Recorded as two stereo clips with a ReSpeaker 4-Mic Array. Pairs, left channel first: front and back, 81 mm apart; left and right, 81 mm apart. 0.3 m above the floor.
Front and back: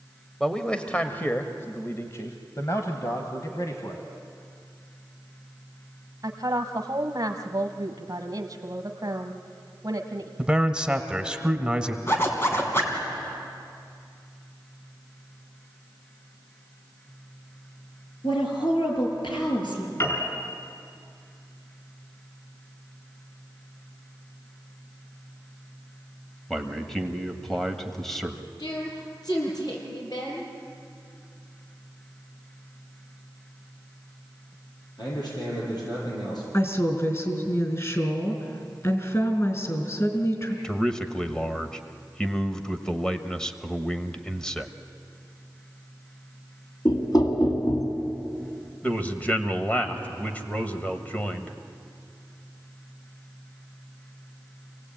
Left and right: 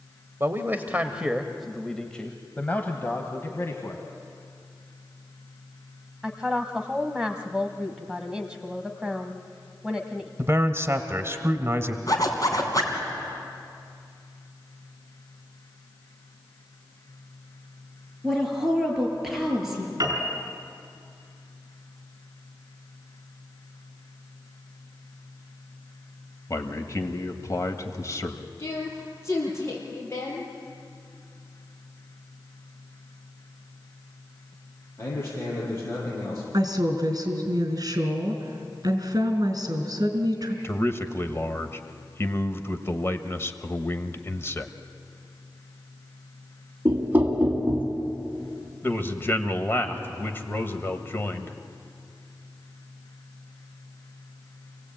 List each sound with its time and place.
0.4 s a man speaking: 80° right, 1.2 m; by 4.0 s 40° left, 2 m
6.2 s a woman speaking: 175° right, 1.3 m
10.4 s a man speaking: 110° right, 1.4 m
12.1 s a zipper: 55° left, 3 m
18.2 s a woman speaking: 5° right, 6 m
20.0 s a piano: 50° right, 3.5 m
26.5 s a man speaking: 85° left, 1.8 m
28.6 s a woman speaking: 35° left, 8.5 m
35.0 s a man speaking: 30° left, 8 m
36.5 s a woman speaking: 55° right, 3.5 m
40.6 s a man speaking: 75° left, 1.1 m
46.9 s knocking: 25° right, 2 m
48.8 s a man speaking: 55° left, 1.7 m